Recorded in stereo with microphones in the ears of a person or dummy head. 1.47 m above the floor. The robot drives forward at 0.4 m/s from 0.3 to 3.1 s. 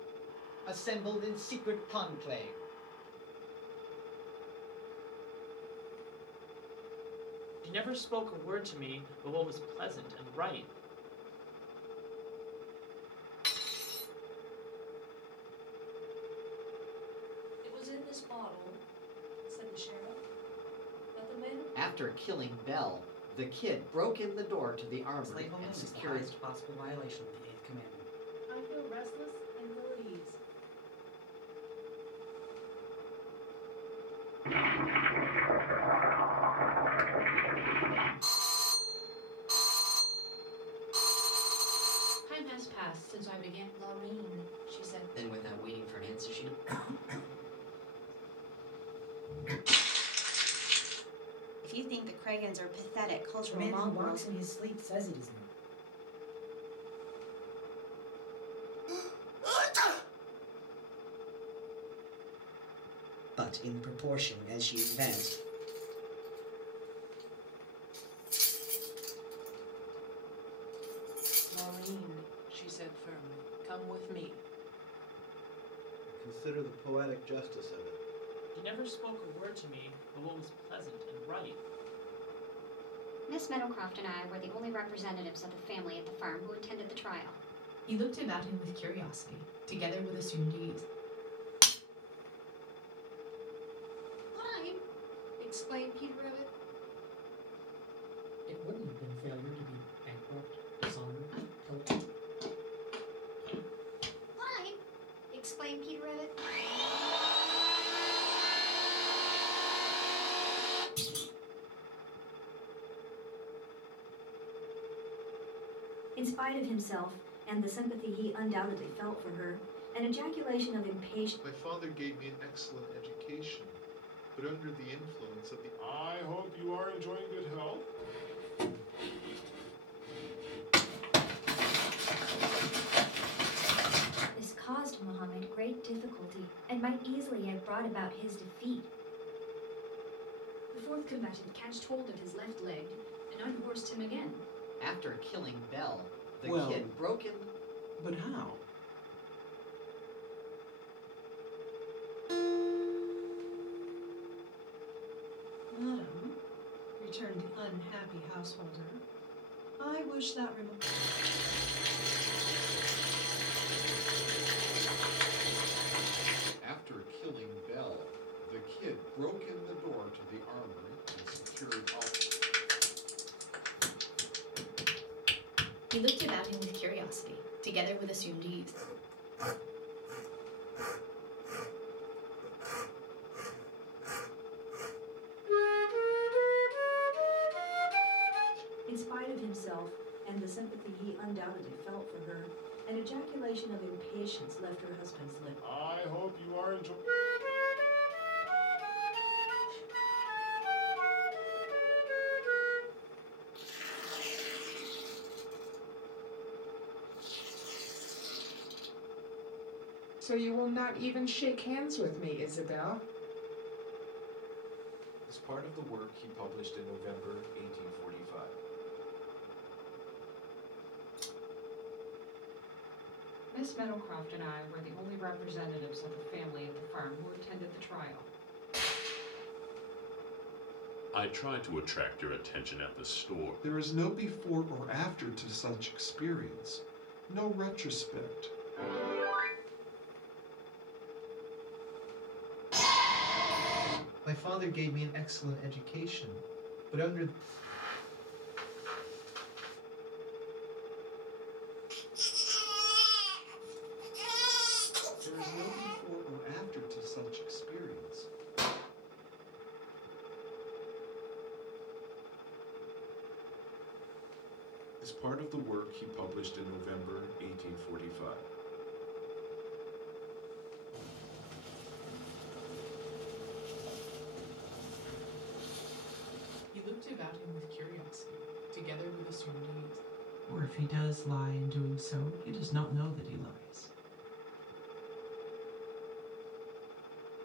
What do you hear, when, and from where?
0.7 s a man speaking: centre (ahead or behind), 1.2 m
7.6 s a man speaking: 15° right (ahead or behind), 0.6 m
13.4 s cutlery clinking: 10° left (ahead or behind), 0.5 m
17.6 s a woman speaking: 10° right (ahead or behind), 1.9 m
21.8 s a man speaking: 20° right (ahead or behind), 0.6 m
25.2 s a man speaking: 15° left (ahead or behind), 0.8 m
28.5 s a woman speaking: centre (ahead or behind), 1.6 m
34.5 s boiling: 45° right (ahead or behind), 0.6 m
38.2 s a doorbell: 30° right (ahead or behind), 1.1 m
42.3 s a woman speaking: 5° right (ahead or behind), 1.6 m
43.8 s a woman speaking: 45° right (ahead or behind), 1.1 m
45.1 s a man speaking: centre (ahead or behind), 1.0 m
46.7 s a cough: 10° right (ahead or behind), 2.0 m
49.7 s crumpling: 5° right (ahead or behind), 2 m
51.6 s a woman speaking: 80° right, 0.6 m
53.5 s a man speaking: 45° left (ahead or behind), 1.2 m
58.9 s a sneeze: 75° right (ahead or behind), 0.5 m
63.4 s a man speaking: 60° right (ahead or behind), 0.6 m
64.8 s keys jangling: 20° right (ahead or behind), 0.7 m
71.5 s a woman speaking: centre (ahead or behind), 0.7 m
76.1 s a man speaking: 50° right (ahead or behind), 0.6 m
78.5 s a man speaking: 40° left (ahead or behind), 0.7 m
83.3 s a woman speaking: centre (ahead or behind), 0.8 m
87.9 s a woman speaking: 10° right (ahead or behind), 1.9 m
91.6 s breaking glass: 25° right (ahead or behind), 0.7 m
94.3 s a woman speaking: 45° right (ahead or behind), 0.8 m
98.5 s a man speaking: 35° right (ahead or behind), 1.1 m
100.8 s footsteps: 25° right (ahead or behind), 1.6 m; by 104.1 s 30° left (ahead or behind), 2 m
104.4 s a woman speaking: centre (ahead or behind), 1.0 m
106.4 s a blender: 5° right (ahead or behind), 0.9 m
111.0 s a clunk: centre (ahead or behind), 1.6 m
116.2 s a woman speaking: 10° right (ahead or behind), 0.9 m
121.4 s a man speaking: 5° right (ahead or behind), 0.7 m
125.8 s a man speaking: 5° right (ahead or behind), 0.8 m
128.0 s cutlery clinking: 10° left (ahead or behind), 1.0 m
130.7 s crumpling: 15° right (ahead or behind), 1.1 m
134.4 s a woman speaking: 5° left (ahead or behind), 1.0 m
140.7 s a woman speaking: 5° right (ahead or behind), 1.5 m
144.8 s a man speaking: 5° left (ahead or behind), 0.8 m
146.4 s a woman speaking: 15° left (ahead or behind), 0.7 m
152.3 s a guitar: 40° right (ahead or behind), 0.7 m
155.7 s a woman speaking: 30° left (ahead or behind), 1.4 m
160.8 s boiling: centre (ahead or behind), 2.0 m
166.6 s a man speaking: 50° right (ahead or behind), 0.9 m
171.1 s a crack: 30° right (ahead or behind), 1.4 m
175.9 s a woman speaking: 50° right (ahead or behind), 0.8 m
178.7 s sawing: 20° right (ahead or behind), 0.6 m
185.5 s a flute: 20° left (ahead or behind), 1.2 m
188.9 s a woman speaking: 10° right (ahead or behind), 1.2 m
195.6 s a man speaking: 25° left (ahead or behind), 0.7 m
197.0 s a flute: 5° left (ahead or behind), 0.9 m
203.6 s tearing paper: 40° left (ahead or behind), 1.2 m
210.2 s a woman speaking: 35° left (ahead or behind), 0.6 m
215.3 s a man speaking: 20° right (ahead or behind), 1.0 m
221.2 s scissors: 5° right (ahead or behind), 1.9 m
223.5 s a woman speaking: 5° left (ahead or behind), 1.0 m
228.7 s a gunshot: 20° right (ahead or behind), 1.1 m
231.1 s a man speaking: 45° left (ahead or behind), 0.6 m
233.6 s a man speaking: 35° left (ahead or behind), 0.8 m
238.8 s a piano: 15° right (ahead or behind), 0.7 m
242.7 s a shout: 15° right (ahead or behind), 0.8 m
244.2 s a man speaking: 5° right (ahead or behind), 1.7 m
247.4 s a crack: 15° right (ahead or behind), 1.7 m
251.9 s a baby crying: 20° right (ahead or behind), 0.9 m
255.2 s a man speaking: 45° right (ahead or behind), 0.9 m
258.6 s an explosion: 25° right (ahead or behind), 1.0 m
265.0 s a man speaking: 75° right (ahead or behind), 0.8 m
270.9 s boiling: centre (ahead or behind), 1.1 m
276.7 s a woman speaking: 35° right (ahead or behind), 1.4 m
280.5 s a woman speaking: 10° right (ahead or behind), 2 m